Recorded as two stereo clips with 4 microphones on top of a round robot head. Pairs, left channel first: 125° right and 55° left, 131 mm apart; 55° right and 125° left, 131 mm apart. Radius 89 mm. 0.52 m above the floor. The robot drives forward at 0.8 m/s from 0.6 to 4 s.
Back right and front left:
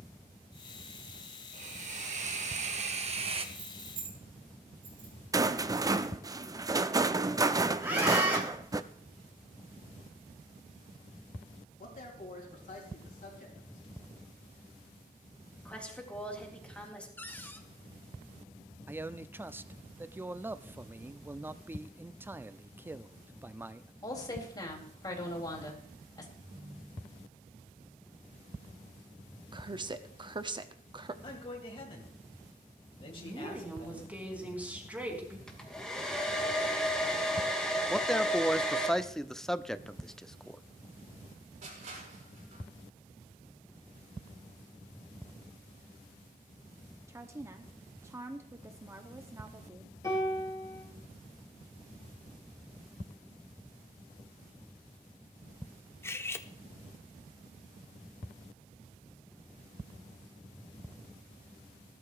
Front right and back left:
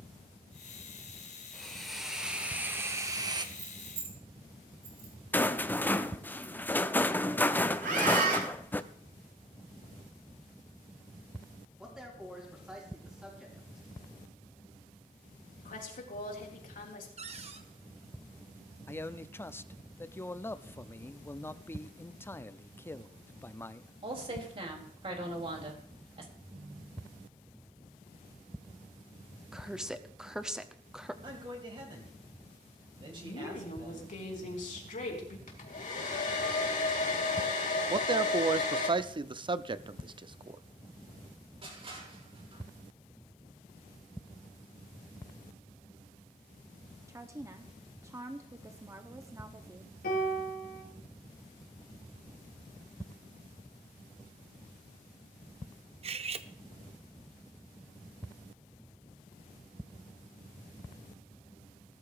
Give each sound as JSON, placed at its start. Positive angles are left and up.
{"t": 1.5, "sound": "a hiss", "azimuth_deg": 35, "distance_m": 2.0}
{"t": 3.5, "sound": "keys jangling", "azimuth_deg": 100, "distance_m": 9.0}
{"t": 5.3, "sound": "a rattle", "azimuth_deg": 15, "distance_m": 0.7}
{"t": 7.8, "sound": "a scream", "azimuth_deg": 130, "distance_m": 9.0}
{"t": 11.8, "sound": "a man speaking", "azimuth_deg": -150, "distance_m": 5.5}
{"t": 15.6, "sound": "a woman speaking", "azimuth_deg": -45, "distance_m": 4.0}
{"t": 17.2, "sound": "a cupboard door", "azimuth_deg": 160, "distance_m": 1.4}
{"t": 18.9, "sound": "a man speaking", "azimuth_deg": 0, "distance_m": 0.7}
{"t": 24.0, "sound": "a woman speaking", "azimuth_deg": 170, "distance_m": 4.0}
{"t": 26.4, "sound": "a ringtone", "azimuth_deg": 120, "distance_m": 5.0}
{"t": 29.5, "sound": "a woman speaking", "azimuth_deg": 45, "distance_m": 1.1}
{"t": 31.2, "sound": "a man speaking", "azimuth_deg": 180, "distance_m": 3.0}
{"t": 33.1, "sound": "a woman speaking", "azimuth_deg": -25, "distance_m": 4.5}
{"t": 35.5, "sound": "a hair dryer", "azimuth_deg": -45, "distance_m": 3.0}
{"t": 37.9, "sound": "a man speaking", "azimuth_deg": 145, "distance_m": 0.7}
{"t": 41.6, "sound": "crushing", "azimuth_deg": 80, "distance_m": 6.5}
{"t": 47.1, "sound": "a woman speaking", "azimuth_deg": 90, "distance_m": 1.3}
{"t": 50.0, "sound": "a piano", "azimuth_deg": -60, "distance_m": 4.0}
{"t": 56.0, "sound": "cutlery clinking", "azimuth_deg": 160, "distance_m": 0.8}